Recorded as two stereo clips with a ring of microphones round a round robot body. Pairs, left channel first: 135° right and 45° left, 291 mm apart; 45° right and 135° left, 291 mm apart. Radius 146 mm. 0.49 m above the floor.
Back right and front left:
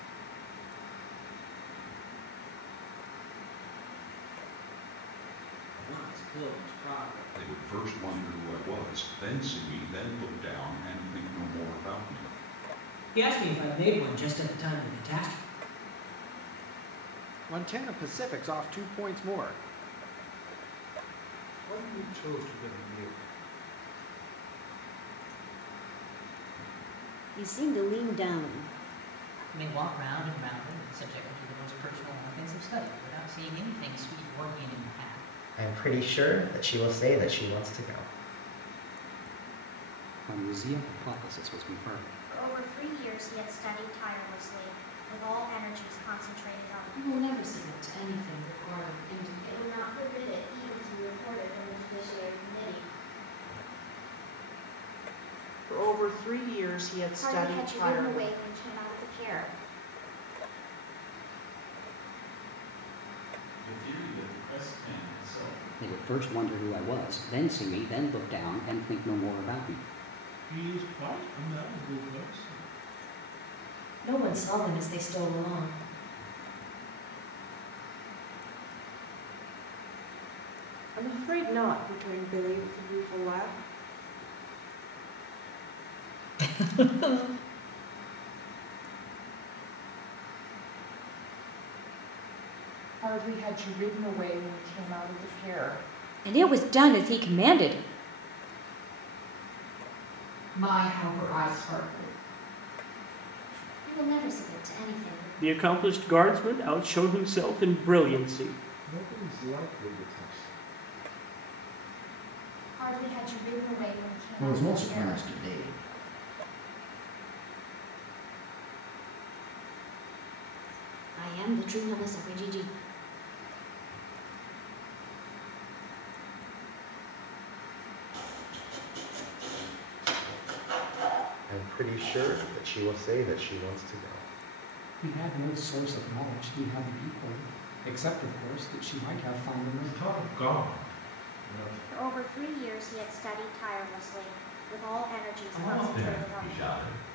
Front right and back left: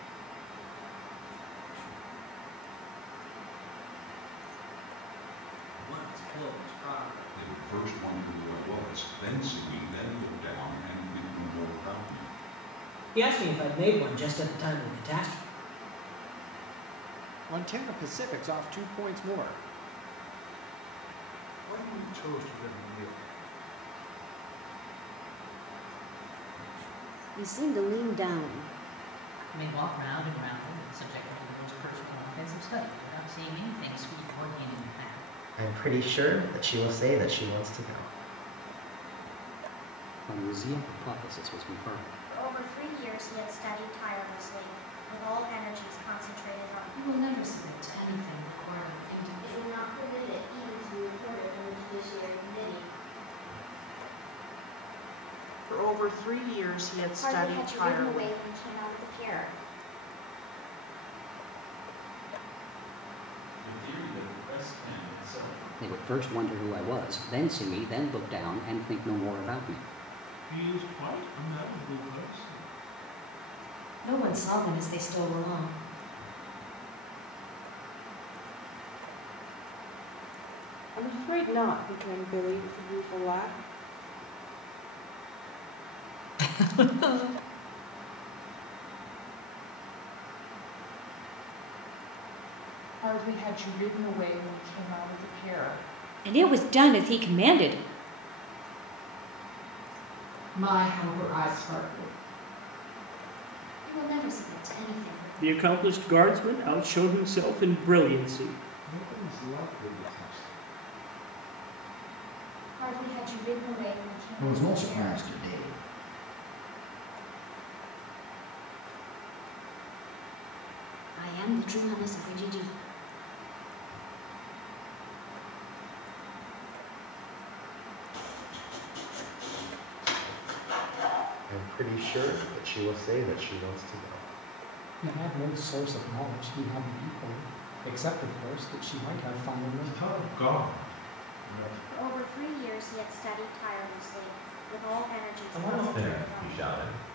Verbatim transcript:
They would first wonder who I was, then see me, then look down and think no more about me. He asked me if I'd made one just at the time of the catastrophe. Montana Pacific's off two points more. Why do you eat toast with every meal? You seem to lean down. You may walk round and round and subjected to the most personal and offensive study without seeing anything sweet or gaining in the path. I'm pretty sure that she will say that she wants to go. My museum hypothesis was confirmed. For over three years he had studied tirelessly, with all energies concentrated on... You will never submit to anything required of you. It will not permit it even to be reported from the Judiciary Committee. For over three years he had studied tirelessly. Hardly had you ridden away when he came out of the pier. The theory that the press can itself... They would first wonder who I was, then see me, then look down and think no more about me. He is quite a malleable person. No one saw them as they stole along. I'm afraid not, returned Billy with a rueful laugh. Hardly had you ridden away when he came out of the pier. And it was done as he commanded. My, how her eyes sparkled. He will never submit to anything. The accomplished guardsman outshone himself in brilliancy. Nobody's likely to touch them. Hardly had you ridden away when he came out of the pier. He was most surprised today. I am the true Hana Sakuriji. I'm pretty sure that she will say that she wants to go. He had no source of knowledge he hadn't people, except, of course, that she might have finer men. Oh, God. No. For over three years he had studied tirelessly, with all energies concentrated on... He shouted.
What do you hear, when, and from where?
5.8 s a man speaking: 75° right, 5.5 m
7.3 s a man speaking: 45° right, 4 m
13.2 s a man speaking: 130° right, 2 m
17.5 s a man speaking: 120° left, 0.7 m
21.7 s a man speaking: 80° right, 2.0 m
27.4 s a woman speaking: 165° right, 0.7 m
29.5 s a man speaking: 10° left, 3 m
35.6 s a man speaking: straight behind, 1.7 m
40.3 s a man speaking: 20° left, 1.0 m
42.3 s a woman speaking: 105° right, 2 m
47.0 s a woman speaking: 70° right, 4.5 m
49.4 s a woman speaking: 105° right, 6.5 m
55.7 s a woman speaking: 80° right, 1.2 m
57.2 s a woman speaking: 5° left, 1.8 m
63.6 s a man speaking: 130° right, 7 m
65.8 s a man speaking: 140° right, 0.8 m
70.5 s a man speaking: 10° right, 5.5 m
74.0 s a woman speaking: 70° right, 3.5 m
81.0 s a woman speaking: 15° left, 1.3 m
86.4 s a giggle: 65° right, 0.7 m
93.0 s a woman speaking: 35° right, 2.5 m
96.2 s a woman speaking: 105° left, 0.7 m
100.5 s a woman speaking: 140° right, 5 m
103.9 s a woman speaking: 80° right, 3.5 m
105.4 s a man speaking: 130° left, 0.9 m
108.9 s a man speaking: 10° right, 3 m
112.8 s a woman speaking: 155° right, 3 m
114.4 s a man speaking: 35° right, 4 m
121.2 s a woman speaking: 20° right, 2.0 m
128.1 s chopping: straight ahead, 2.5 m
131.5 s a man speaking: 80° left, 1.7 m
135.0 s a man speaking: 120° right, 2.5 m
139.8 s a man speaking: 90° right, 6 m
141.9 s a woman speaking: 50° right, 1.1 m
145.5 s a man speaking: 150° right, 2 m